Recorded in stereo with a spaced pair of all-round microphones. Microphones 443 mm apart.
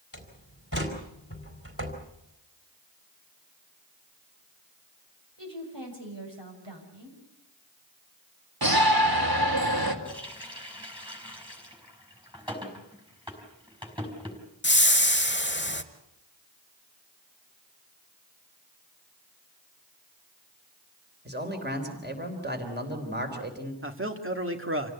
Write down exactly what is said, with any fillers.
Did you fancy yourself dying? His only grandson, Abram, died in London, March eighteenth. I felt utterly crushed.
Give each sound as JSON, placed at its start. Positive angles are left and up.
{"t": 0.1, "sound": "a door slam", "side_deg": 30, "distance_m": 4.0}
{"t": 5.4, "sound": "a woman speaking", "side_deg": -85, "distance_m": 6.5}
{"t": 8.6, "sound": "a shout", "side_deg": -55, "distance_m": 2.5}
{"t": 10.1, "sound": "a running tap", "side_deg": -10, "distance_m": 5.0}
{"t": 14.6, "sound": "a whoosh", "side_deg": 25, "distance_m": 0.9}
{"t": 21.2, "sound": "a man speaking", "side_deg": -25, "distance_m": 3.5}
{"t": 23.8, "sound": "a man speaking", "side_deg": -30, "distance_m": 2.0}